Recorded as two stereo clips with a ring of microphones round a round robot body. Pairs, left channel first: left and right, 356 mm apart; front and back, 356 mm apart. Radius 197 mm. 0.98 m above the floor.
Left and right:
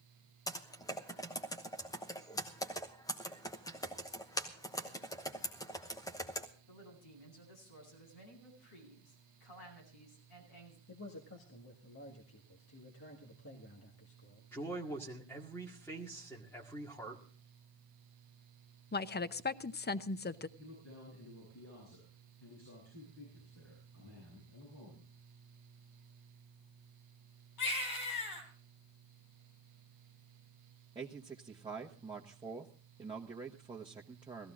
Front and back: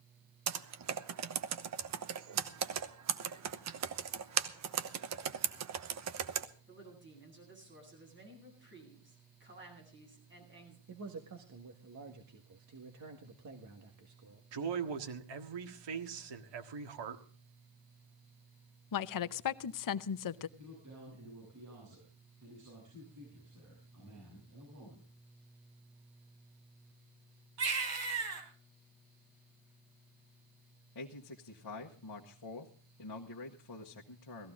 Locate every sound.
0.5 s typing on a keyboard: 165° left, 1.0 m
6.7 s a woman speaking: 120° left, 9 m
10.9 s a man speaking: 145° left, 1.7 m
14.5 s a man speaking: 175° left, 1.8 m
18.9 s a woman speaking: 30° left, 0.8 m
20.6 s a man speaking: 145° left, 8.5 m
27.6 s a baby crying: 135° left, 3 m
30.9 s a man speaking: 15° right, 1.2 m